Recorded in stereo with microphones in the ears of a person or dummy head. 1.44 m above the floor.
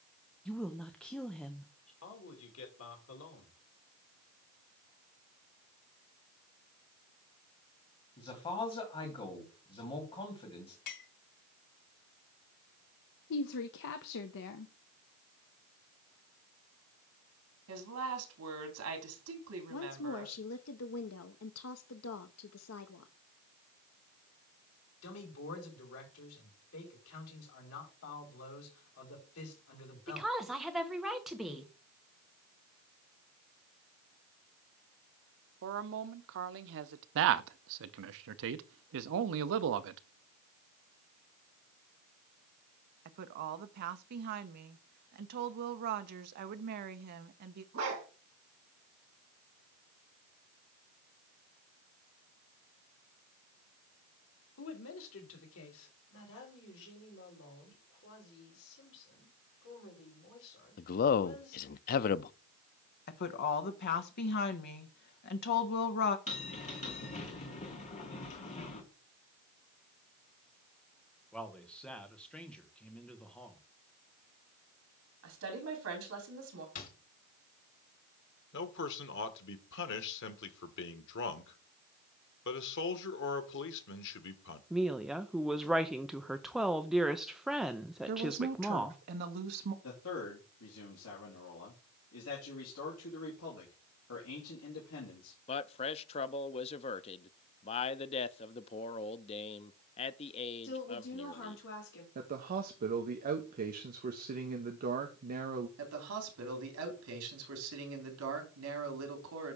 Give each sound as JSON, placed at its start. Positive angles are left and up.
{"t": 0.5, "sound": "a woman speaking", "side_deg": 5, "distance_m": 0.8}
{"t": 2.0, "sound": "a man speaking", "side_deg": 80, "distance_m": 2.5}
{"t": 8.2, "sound": "a man speaking", "side_deg": 30, "distance_m": 2.5}
{"t": 10.9, "sound": "a clink", "side_deg": 50, "distance_m": 1.1}
{"t": 13.3, "sound": "a woman speaking", "side_deg": 70, "distance_m": 0.8}
{"t": 17.7, "sound": "a woman speaking", "side_deg": -85, "distance_m": 3.0}
{"t": 19.7, "sound": "a woman speaking", "side_deg": 75, "distance_m": 0.9}
{"t": 25.0, "sound": "a man speaking", "side_deg": 90, "distance_m": 5.0}
{"t": 30.1, "sound": "a woman speaking", "side_deg": 0, "distance_m": 1.5}
{"t": 35.6, "sound": "a woman speaking", "side_deg": -70, "distance_m": 0.8}
{"t": 37.1, "sound": "a man speaking", "side_deg": -70, "distance_m": 0.7}
{"t": 43.0, "sound": "a woman speaking", "side_deg": -55, "distance_m": 0.8}
{"t": 47.7, "sound": "a dog barking", "side_deg": -65, "distance_m": 4.5}
{"t": 54.6, "sound": "a woman speaking", "side_deg": 80, "distance_m": 2.5}
{"t": 56.1, "sound": "a woman speaking", "side_deg": 80, "distance_m": 4.5}
{"t": 60.8, "sound": "a man speaking", "side_deg": 50, "distance_m": 0.5}
{"t": 63.1, "sound": "a woman speaking", "side_deg": 55, "distance_m": 1.3}
{"t": 66.3, "sound": "a bell", "side_deg": 40, "distance_m": 2.0}
{"t": 71.3, "sound": "a man speaking", "side_deg": 5, "distance_m": 1.4}
{"t": 75.2, "sound": "a woman speaking", "side_deg": -75, "distance_m": 4.5}
{"t": 76.8, "sound": "a squeak", "side_deg": 45, "distance_m": 1.7}
{"t": 78.5, "sound": "a man speaking", "side_deg": 65, "distance_m": 1.5}
{"t": 84.7, "sound": "a woman speaking", "side_deg": 0, "distance_m": 0.6}
{"t": 88.1, "sound": "a woman speaking", "side_deg": -50, "distance_m": 1.5}
{"t": 89.8, "sound": "a man speaking", "side_deg": 80, "distance_m": 3.0}
{"t": 95.5, "sound": "a man speaking", "side_deg": 30, "distance_m": 0.5}
{"t": 100.6, "sound": "a woman speaking", "side_deg": 70, "distance_m": 3.0}
{"t": 102.2, "sound": "a man speaking", "side_deg": -45, "distance_m": 0.9}
{"t": 105.8, "sound": "a man speaking", "side_deg": -80, "distance_m": 3.5}